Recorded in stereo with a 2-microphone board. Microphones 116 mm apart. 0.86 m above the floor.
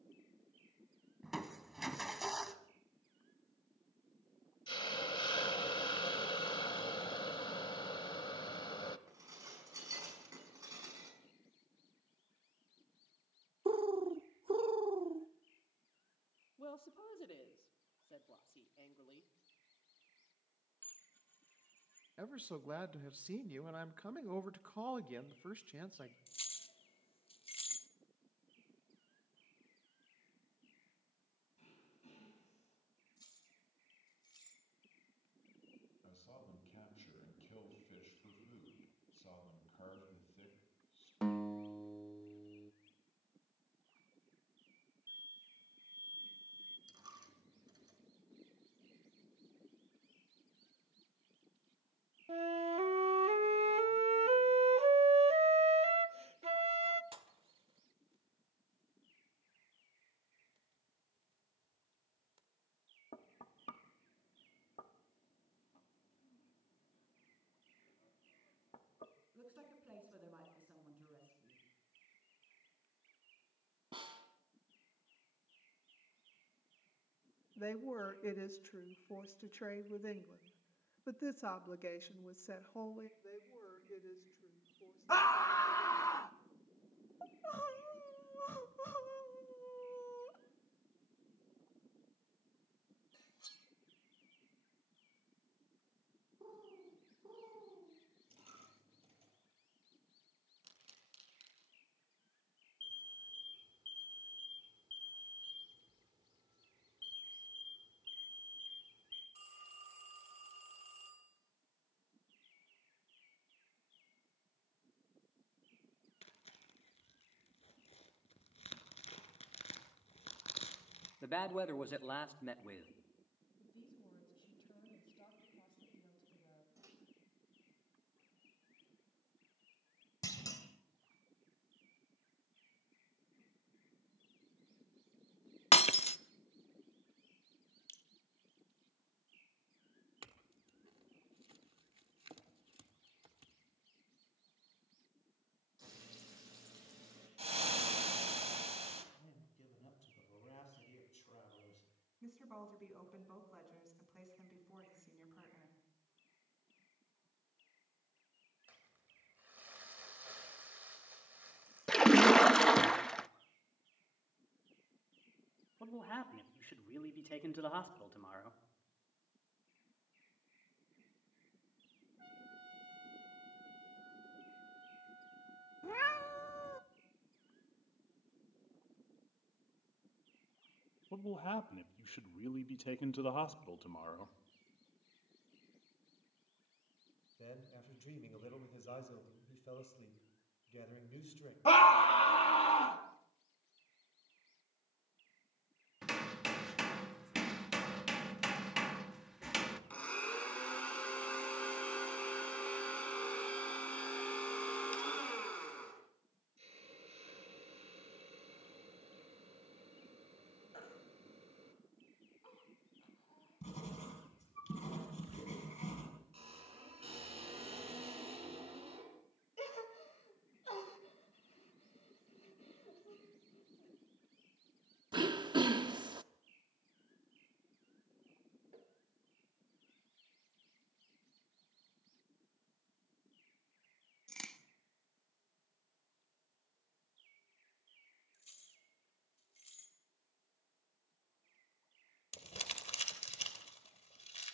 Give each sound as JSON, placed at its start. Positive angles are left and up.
{"t": 1.2, "sound": "crushing", "side_deg": 0, "distance_m": 1.7}
{"t": 4.7, "sound": "a hiss", "side_deg": 45, "distance_m": 0.9}
{"t": 9.1, "sound": "dishes clattering", "side_deg": -30, "distance_m": 6.0}
{"t": 13.7, "sound": "a bird", "side_deg": -55, "distance_m": 0.6}
{"t": 16.6, "sound": "a woman speaking", "side_deg": 50, "distance_m": 1.5}
{"t": 20.8, "sound": "dishes clattering", "side_deg": 15, "distance_m": 1.5}
{"t": 22.2, "sound": "a man speaking", "side_deg": -15, "distance_m": 0.8}
{"t": 26.3, "sound": "keys jangling", "side_deg": 55, "distance_m": 0.6}
{"t": 31.6, "sound": "throat clearing", "side_deg": 85, "distance_m": 7.0}
{"t": 33.2, "sound": "keys jangling", "side_deg": 40, "distance_m": 3.5}
{"t": 36.0, "sound": "a man speaking", "side_deg": 70, "distance_m": 5.5}
{"t": 41.2, "sound": "a guitar", "side_deg": 5, "distance_m": 0.8}
{"t": 45.1, "sound": "an explosion", "side_deg": 35, "distance_m": 4.5}
{"t": 46.9, "sound": "a dropped coin", "side_deg": -40, "distance_m": 4.5}
{"t": 52.3, "sound": "a flute", "side_deg": -65, "distance_m": 0.5}
{"t": 57.1, "sound": "a pop", "side_deg": -55, "distance_m": 1.8}
{"t": 63.1, "sound": "knocking", "side_deg": 80, "distance_m": 0.9}
{"t": 69.3, "sound": "a woman speaking", "side_deg": -15, "distance_m": 8.5}
{"t": 73.9, "sound": "a snare drum", "side_deg": -50, "distance_m": 2.5}
{"t": 77.6, "sound": "a woman speaking", "side_deg": 20, "distance_m": 1.2}
{"t": 83.2, "sound": "a woman speaking", "side_deg": 30, "distance_m": 2.0}
{"t": 85.1, "sound": "a scream", "side_deg": 30, "distance_m": 0.8}
{"t": 87.2, "sound": "crying", "side_deg": 20, "distance_m": 0.8}
{"t": 93.1, "sound": "cutlery clinking", "side_deg": 40, "distance_m": 2.5}
{"t": 96.4, "sound": "a bird", "side_deg": -40, "distance_m": 9.0}
{"t": 98.3, "sound": "a dropped coin", "side_deg": -55, "distance_m": 8.0}
{"t": 100.6, "sound": "a pop", "side_deg": -65, "distance_m": 6.5}
{"t": 102.8, "sound": "an alarm", "side_deg": -45, "distance_m": 2.5}
{"t": 109.3, "sound": "a phone ringing", "side_deg": -65, "distance_m": 6.5}
{"t": 116.2, "sound": "tearing paper", "side_deg": 70, "distance_m": 1.8}
{"t": 121.2, "sound": "a man speaking", "side_deg": 15, "distance_m": 1.1}
{"t": 123.6, "sound": "a woman speaking", "side_deg": 45, "distance_m": 6.0}
{"t": 126.8, "sound": "a microwave", "side_deg": -30, "distance_m": 4.5}
{"t": 130.2, "sound": "a clunk", "side_deg": 30, "distance_m": 2.5}
{"t": 135.7, "sound": "breaking glass", "side_deg": 65, "distance_m": 0.5}
{"t": 137.9, "sound": "dripping", "side_deg": 20, "distance_m": 1.1}
{"t": 140.2, "sound": "a clink", "side_deg": -55, "distance_m": 1.5}
{"t": 145.8, "sound": "frying", "side_deg": -35, "distance_m": 9.5}
{"t": 147.4, "sound": "frying", "side_deg": -65, "distance_m": 3.0}
{"t": 149.1, "sound": "a man speaking", "side_deg": 80, "distance_m": 6.0}
{"t": 152.2, "sound": "a woman speaking", "side_deg": 0, "distance_m": 9.0}
{"t": 158.7, "sound": "crumpling", "side_deg": -15, "distance_m": 4.0}
{"t": 161.9, "sound": "a splash", "side_deg": 5, "distance_m": 0.5}
{"t": 165.8, "sound": "a man speaking", "side_deg": 15, "distance_m": 1.9}
{"t": 172.2, "sound": "a trumpet", "side_deg": -45, "distance_m": 1.9}
{"t": 175.8, "sound": "a cat meowing", "side_deg": 20, "distance_m": 0.5}
{"t": 181.1, "sound": "a man speaking", "side_deg": 60, "distance_m": 0.9}
{"t": 187.4, "sound": "a man speaking", "side_deg": 70, "distance_m": 4.0}
{"t": 191.7, "sound": "a scream", "side_deg": 60, "distance_m": 1.9}
{"t": 196.0, "sound": "hammering", "side_deg": -5, "distance_m": 1.4}
{"t": 199.9, "sound": "a blender", "side_deg": 10, "distance_m": 5.0}
{"t": 206.6, "sound": "a hiss", "side_deg": -65, "distance_m": 2.0}
{"t": 210.7, "sound": "a baby crying", "side_deg": 55, "distance_m": 4.5}
{"t": 213.6, "sound": "writing", "side_deg": 85, "distance_m": 7.0}
{"t": 215.2, "sound": "a squeak", "side_deg": -60, "distance_m": 5.5}
{"t": 219.6, "sound": "a gasp", "side_deg": 70, "distance_m": 2.5}
{"t": 225.1, "sound": "throat clearing", "side_deg": -40, "distance_m": 0.6}
{"t": 228.7, "sound": "tapping", "side_deg": -80, "distance_m": 3.0}
{"t": 234.3, "sound": "a crack", "side_deg": 5, "distance_m": 1.3}
{"t": 238.3, "sound": "keys jangling", "side_deg": 70, "distance_m": 3.0}
{"t": 242.3, "sound": "crumpling", "side_deg": 75, "distance_m": 3.0}